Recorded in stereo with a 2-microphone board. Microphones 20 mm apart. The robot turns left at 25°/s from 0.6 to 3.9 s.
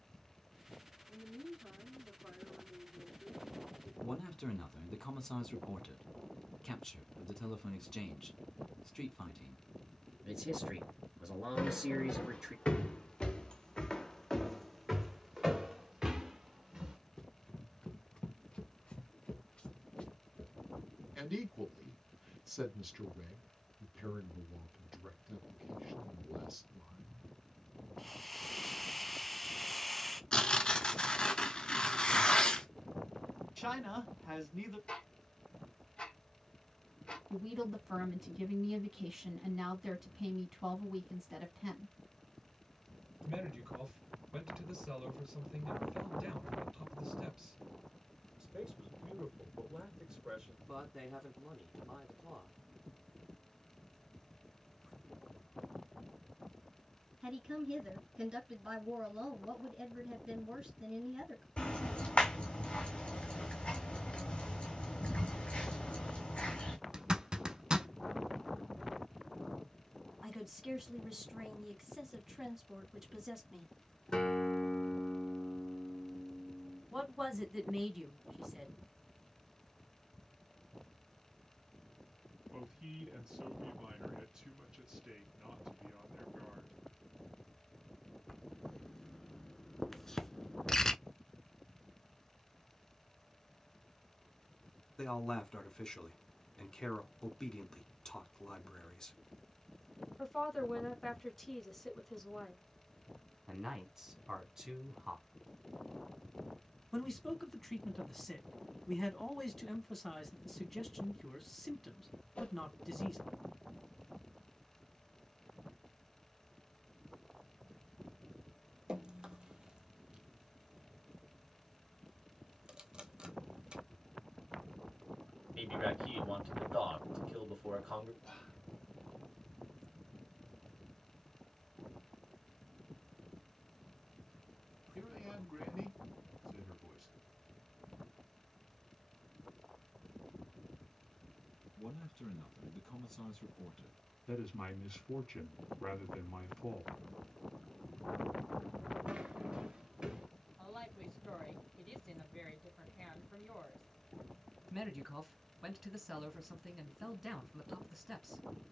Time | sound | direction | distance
1.1 | a woman speaking | 55° right | 1.8 m
4.0 | a man speaking | 20° left (ahead or behind) | 1.2 m
10.2 | a man speaking | 30° right (ahead or behind) | 2.5 m
11.6 | footsteps | 85° left | 1.6 m
17.2 | running footsteps | 25° left (ahead or behind) | 0.8 m
21.1 | a man speaking | 20° right (ahead or behind) | 1.1 m
28.0 | a hiss | 5° left (ahead or behind) | 0.5 m
30.3 | tearing paper | 50° left (ahead or behind) | 1.0 m
33.6 | a man speaking | 5° right (ahead or behind) | 1.2 m
34.9 | ticking | 60° left (ahead or behind) | 1.4 m
37.3 | a woman speaking | 15° right (ahead or behind) | 1.2 m
43.2 | a man speaking | 40° right (ahead or behind) | 2.5 m
48.4 | a man speaking | 45° right (ahead or behind) | 2.5 m
50.7 | a man speaking | 20° right (ahead or behind) | 1.7 m
57.2 | a woman speaking | 55° right (ahead or behind) | 2.5 m
61.6 | ticking | 85° left | 2.0 m
66.9 | a zipper | 45° right (ahead or behind) | 0.7 m
70.2 | a woman speaking | 25° right (ahead or behind) | 1.7 m
74.1 | a guitar | 35° left (ahead or behind) | 1.1 m
76.9 | a woman speaking | 20° right (ahead or behind) | 1.1 m
82.5 | a man speaking | 45° right (ahead or behind) | 2 m
88.3 | writing | 30° left (ahead or behind) | 0.7 m
89.9 | a crack | 10° left (ahead or behind) | 0.7 m
95.0 | a man speaking | 35° left (ahead or behind) | 1.2 m
100.2 | a woman speaking | 10° left (ahead or behind) | 1.2 m
103.5 | a man speaking | 30° right (ahead or behind) | 1.2 m
106.9 | a man speaking | 10° left (ahead or behind) | 1.0 m
112.3 | a whoosh | 80° left | 0.8 m
118.9 | dripping | 55° right (ahead or behind) | 0.7 m
125.5 | a man speaking | 50° right (ahead or behind) | 2.5 m
128.2 | whispering | 30° left (ahead or behind) | 1.6 m
134.9 | a man speaking | 15° right (ahead or behind) | 1.7 m
141.8 | a man speaking | 20° left (ahead or behind) | 1.9 m
144.3 | a man speaking | 30° left (ahead or behind) | 1.6 m
149.1 | footsteps | 65° right (ahead or behind) | 0.6 m
150.6 | a woman speaking | 20° left (ahead or behind) | 1.6 m
154.7 | a man speaking | 5° right (ahead or behind) | 1.6 m